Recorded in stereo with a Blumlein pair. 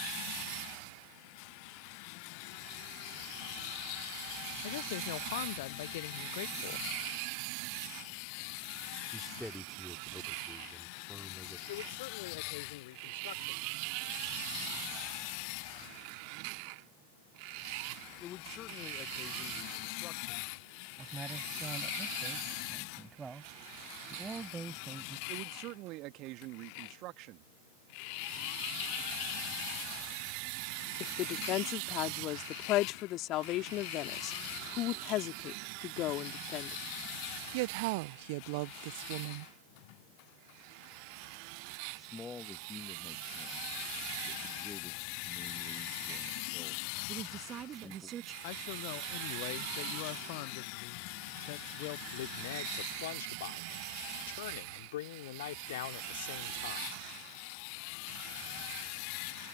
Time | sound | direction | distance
4.6 | a woman speaking | 55° left | ?
9.1 | a man speaking | 5° left | ?
11.7 | a man speaking | 55° left | ?
18.2 | a man speaking | 30° left | ?
21.0 | a man speaking | 15° right | ?
25.3 | a man speaking | 40° right | ?
31.0 | a woman speaking | 35° left | ?
37.5 | a woman speaking | 50° right | ?
42.0 | a man speaking | 15° left | ?
47.1 | a woman speaking | 25° right | ?
48.4 | a man speaking | 45° left | ?
52.1 | a man speaking | 55° left | ?